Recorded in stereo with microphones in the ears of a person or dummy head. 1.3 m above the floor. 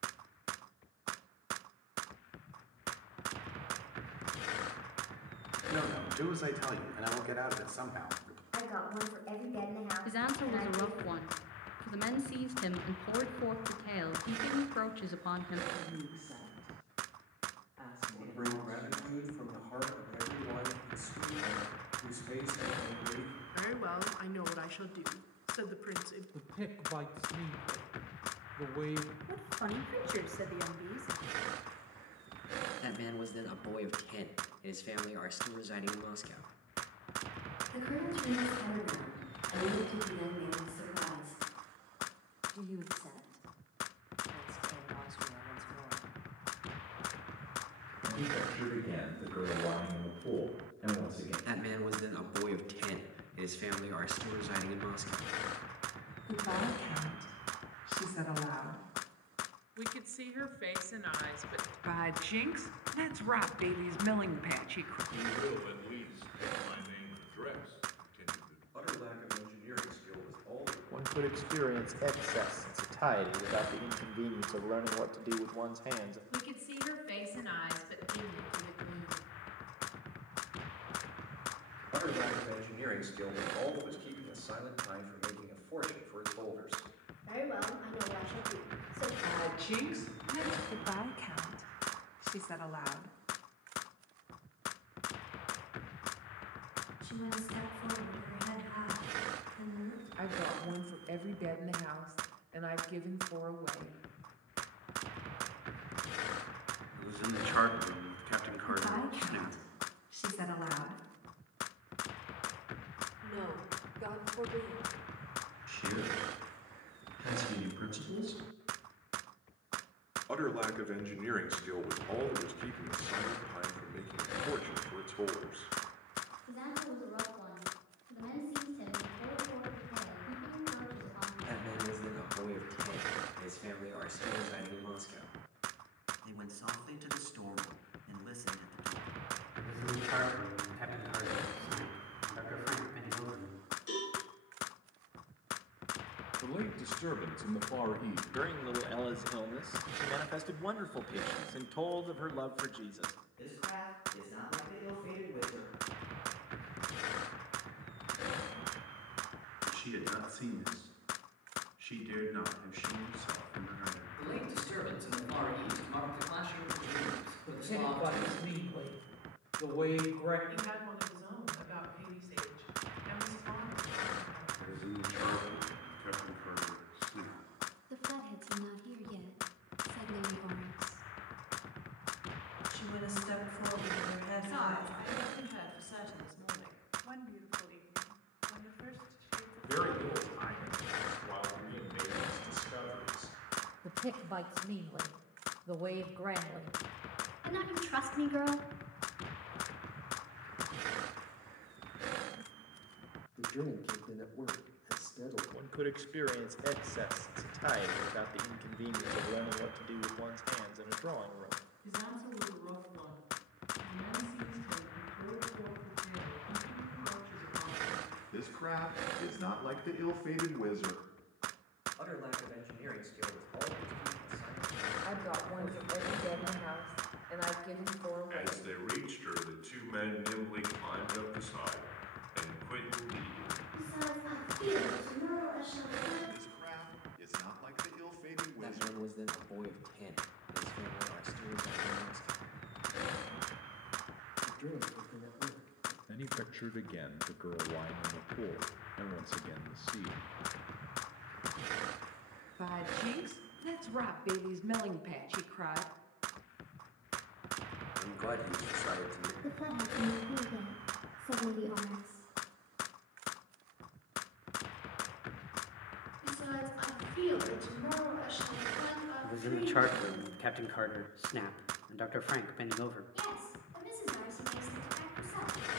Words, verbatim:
No, no, do as I tell you, and I will get out of it somehow. I got one for every bed in the house. His answer was a rough one, for the men seized him and poured forth the tale, heaping reproaches upon him. To bring gratitude from the heart of every wife and sweetheart whose face has been grief. Very well, I know what I shall do, said the prince. It... The pick bites me. The wave. What funny creatures, said the young bees. That man was then a boy of ten, and his family are still residing in Moscow. The colonel turned his head around, and looked at the young man with surprise. Do you accept? Let's take Austria once more. He pictured again the girl lying in the pool, and once again. That man was then a boy of ten, and his family are still residing in Moscow. Goodbye, Count, she said aloud. We could see her face and eyes, but... By jinx, that's Rob Daly's milling patch, he cried. You will at least take my name and address, continued the... Utter lack of engineering skill was all... One could experience excess and satiety without the inconvenience of learning what to do with one's hands. We could see her face and eyes, but dimly through the gloom. Utter lack of engineering skill was all that was keeping the Silent Pine from making a fortune for its holders. Very well, I know what I shall do. So, uh, Jinx? Goodbye, Count, she said aloud. She went a step forward, her head high, and looked. I've got one for every bed in the house, and I've given four away. It was in the chart room with Captain Carter. Goodbye, Count, she said aloud. No, God forbid. Cheers. Has he any principles? Utter lack of engineering skill was all that was keeping the Silent Pine from making a fortune for its holders. His answer was a rough one, for the men seized him and poured forth the tale, heaping reproaches upon him. That man was then a boy of ten, and his family are still residing in Moscow. They went softly to the storeroom and listened at the door. It was in the chart room with Captain Carter, Doctor Frank Pennyloden. The late disturbance in the Far East. During little Ella's illness, she manifested wonderful patience and told of her love for Jesus. This craft is not like the ill-fated wizard. If she had not seen this, she dared not have shown herself from her heart. The late disturbance in the Far East marked the clashing of the dreams with the Slav bodies neatly. The way Greg... He had one of his own about Hades' age, and was fond of it. As in the Charlie. Captain Carter, sleep. The Flatheads are not here yet, said Mary Barnes. She went a step forward with her head high. I left her head for certain this morning. One beautiful evening, when the first shades of... Very little time has passed while we have made these discoveries. The pick bites meanly, the wave grandly. And not you trust me, girl? The journal kept in at work. One could experience excess and satiety without the inconvenience of learning what to do with one's hands in a drawing room. His answer was a rough one. The man seized him and poured forth the tale, heaping reproaches upon him. This craft is not like the ill-fated wizard. Utter lack of engineering skill was all that was keeping the Silent Pine. I've got one for every bed in the house, and I've given four away. As they reached her, the two men nimbly climbed up the side, and Quentin leading. This craft is not like the ill-fated wizard. That man was then a boy of ten, and his family are still residing in Moscow. The journal was in at work. Then he pictured again the girl lying in the pool, and once again the sea. By jinx, that's Rob Bailey's milling patch, he cried. I'm glad you decided to make... The Flatheads are not here yet, said Lady Arms. Besides, I feel that tomorrow I shall find out. It was in the chart room with Captain Carter, Snap, and Doctor Frank bending over. Yes, and Missus Darcy makes them to back herself.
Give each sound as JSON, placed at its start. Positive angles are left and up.
{"t": 5.7, "sound": "a man speaking", "side_deg": -20, "distance_m": 1.7}
{"t": 8.5, "sound": "a woman speaking", "side_deg": 15, "distance_m": 6.0}
{"t": 10.1, "sound": "a woman speaking", "side_deg": 60, "distance_m": 0.6}
{"t": 15.7, "sound": "a woman speaking", "side_deg": -10, "distance_m": 1.8}
{"t": 18.1, "sound": "a man speaking", "side_deg": 15, "distance_m": 7.0}
{"t": 23.5, "sound": "a woman speaking", "side_deg": 75, "distance_m": 0.7}
{"t": 26.3, "sound": "a man speaking", "side_deg": -10, "distance_m": 1.0}
{"t": 29.3, "sound": "a woman speaking", "side_deg": -45, "distance_m": 1.0}
{"t": 32.8, "sound": "a man speaking", "side_deg": 50, "distance_m": 0.9}
{"t": 37.7, "sound": "a woman speaking", "side_deg": 35, "distance_m": 6.5}
{"t": 42.5, "sound": "a woman speaking", "side_deg": -5, "distance_m": 1.7}
{"t": 48.1, "sound": "a man speaking", "side_deg": 5, "distance_m": 5.0}
{"t": 51.5, "sound": "a man speaking", "side_deg": -80, "distance_m": 1.2}
{"t": 56.3, "sound": "a woman speaking", "side_deg": 40, "distance_m": 3.0}
{"t": 59.8, "sound": "a woman speaking", "side_deg": -60, "distance_m": 0.7}
{"t": 61.9, "sound": "a woman speaking", "side_deg": -70, "distance_m": 0.5}
{"t": 65.1, "sound": "a man speaking", "side_deg": 70, "distance_m": 1.8}
{"t": 68.7, "sound": "a man speaking", "side_deg": -10, "distance_m": 7.0}
{"t": 70.9, "sound": "a man speaking", "side_deg": -25, "distance_m": 0.8}
{"t": 76.3, "sound": "a woman speaking", "side_deg": 75, "distance_m": 2.5}
{"t": 81.9, "sound": "a man speaking", "side_deg": -20, "distance_m": 3.0}
{"t": 87.3, "sound": "a woman speaking", "side_deg": 20, "distance_m": 6.0}
{"t": 89.2, "sound": "a woman speaking", "side_deg": 60, "distance_m": 2.5}
{"t": 90.7, "sound": "a woman speaking", "side_deg": 15, "distance_m": 1.2}
{"t": 97.0, "sound": "a woman speaking", "side_deg": 65, "distance_m": 5.5}
{"t": 100.2, "sound": "a woman speaking", "side_deg": -40, "distance_m": 1.0}
{"t": 107.0, "sound": "a man speaking", "side_deg": -80, "distance_m": 0.9}
{"t": 108.7, "sound": "a woman speaking", "side_deg": 50, "distance_m": 1.4}
{"t": 113.2, "sound": "a woman speaking", "side_deg": -40, "distance_m": 2.5}
{"t": 115.7, "sound": "a man speaking", "side_deg": -70, "distance_m": 3.0}
{"t": 120.3, "sound": "a man speaking", "side_deg": -5, "distance_m": 1.6}
{"t": 126.5, "sound": "a woman speaking", "side_deg": 80, "distance_m": 2.5}
{"t": 131.5, "sound": "a man speaking", "side_deg": -5, "distance_m": 7.0}
{"t": 136.2, "sound": "a man speaking", "side_deg": -75, "distance_m": 1.7}
{"t": 139.6, "sound": "a man speaking", "side_deg": -20, "distance_m": 4.0}
{"t": 143.9, "sound": "a cowbell", "side_deg": 60, "distance_m": 6.0}
{"t": 146.4, "sound": "a man speaking", "side_deg": 30, "distance_m": 1.3}
{"t": 148.3, "sound": "a man speaking", "side_deg": 0, "distance_m": 0.9}
{"t": 153.4, "sound": "a man speaking", "side_deg": 40, "distance_m": 5.0}
{"t": 159.6, "sound": "a man speaking", "side_deg": -80, "distance_m": 2.5}
{"t": 164.2, "sound": "a man speaking", "side_deg": 55, "distance_m": 5.0}
{"t": 167.5, "sound": "a man speaking", "side_deg": 35, "distance_m": 2.5}
{"t": 170.5, "sound": "a woman speaking", "side_deg": -40, "distance_m": 5.5}
{"t": 174.6, "sound": "a man speaking", "side_deg": 75, "distance_m": 3.0}
{"t": 177.9, "sound": "a woman speaking", "side_deg": -60, "distance_m": 1.5}
{"t": 182.7, "sound": "a woman speaking", "side_deg": 65, "distance_m": 3.5}
{"t": 184.4, "sound": "a woman speaking", "side_deg": 75, "distance_m": 1.9}
{"t": 187.0, "sound": "a woman speaking", "side_deg": -10, "distance_m": 2.5}
{"t": 189.7, "sound": "a man speaking", "side_deg": 15, "distance_m": 4.0}
{"t": 193.8, "sound": "a man speaking", "side_deg": -15, "distance_m": 1.1}
{"t": 197.4, "sound": "a woman speaking", "side_deg": -85, "distance_m": 1.5}
{"t": 203.4, "sound": "a man speaking", "side_deg": 15, "distance_m": 1.4}
{"t": 205.5, "sound": "a man speaking", "side_deg": -40, "distance_m": 0.7}
{"t": 211.8, "sound": "a woman speaking", "side_deg": 85, "distance_m": 6.5}
{"t": 218.3, "sound": "a man speaking", "side_deg": 55, "distance_m": 0.9}
{"t": 222.0, "sound": "a man speaking", "side_deg": -10, "distance_m": 5.0}
{"t": 225.0, "sound": "a woman speaking", "side_deg": 5, "distance_m": 3.0}
{"t": 228.3, "sound": "a man speaking", "side_deg": 0, "distance_m": 6.0}
{"t": 233.7, "sound": "a woman speaking", "side_deg": 55, "distance_m": 7.0}
{"t": 236.3, "sound": "a man speaking", "side_deg": -50, "distance_m": 1.7}
{"t": 238.6, "sound": "a man speaking", "side_deg": 5, "distance_m": 1.2}
{"t": 244.4, "sound": "a man speaking", "side_deg": 35, "distance_m": 1.7}
{"t": 246.1, "sound": "a man speaking", "side_deg": 30, "distance_m": 0.6}
{"t": 252.6, "sound": "a woman speaking", "side_deg": -50, "distance_m": 0.8}
{"t": 258.0, "sound": "a man speaking", "side_deg": 10, "distance_m": 1.9}
{"t": 259.4, "sound": "a woman speaking", "side_deg": 15, "distance_m": 1.6}
{"t": 266.2, "sound": "a woman speaking", "side_deg": 75, "distance_m": 4.0}
{"t": 269.2, "sound": "a man speaking", "side_deg": 40, "distance_m": 0.7}
{"t": 273.1, "sound": "a woman speaking", "side_deg": 30, "distance_m": 6.5}